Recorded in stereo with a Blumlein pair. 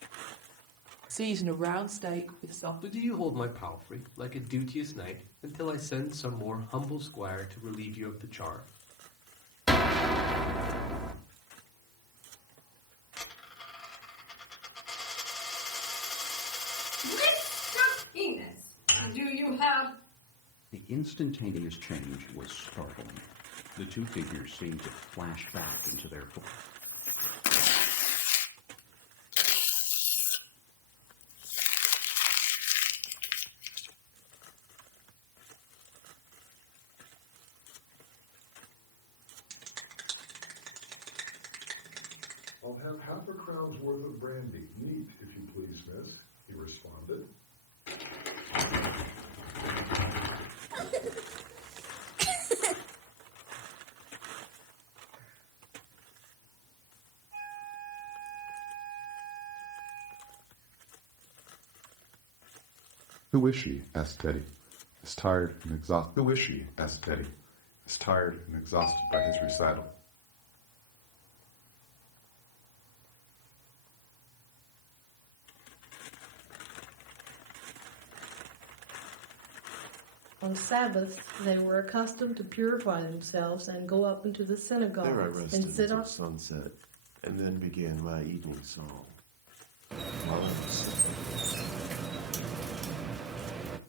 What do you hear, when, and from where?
1.1 s a woman speaking: 15° right, 0.9 m; by 2.7 s 45° right, 2.5 m
2.8 s a man speaking: 30° left, 2.5 m
9.7 s an explosion: 5° left, 2 m
13.2 s a dropped coin: 20° left, 2 m
17.0 s a shout: 50° left, 3 m
18.9 s a buzzer: 60° left, 4 m
20.7 s a man speaking: 30° left, 1.1 m
25.4 s cutlery clinking: 70° left, 5 m
27.4 s tearing paper: 55° left, 0.5 m
39.5 s a finger snap: 35° right, 2.5 m
42.6 s a man speaking: 70° left, 4 m
47.9 s crumpling: 50° left, 3 m
50.7 s a cough: 30° right, 0.9 m
57.3 s a flute: 55° right, 2.5 m
63.3 s a man speaking: 20° right, 0.7 m
66.2 s a man speaking: 60° left, 1.5 m
68.8 s a doorbell: 50° left, 2 m
80.4 s a woman speaking: 55° right, 1.6 m
85.0 s a man speaking: 60° right, 0.9 m
89.9 s a squeak: 15° right, 1.0 m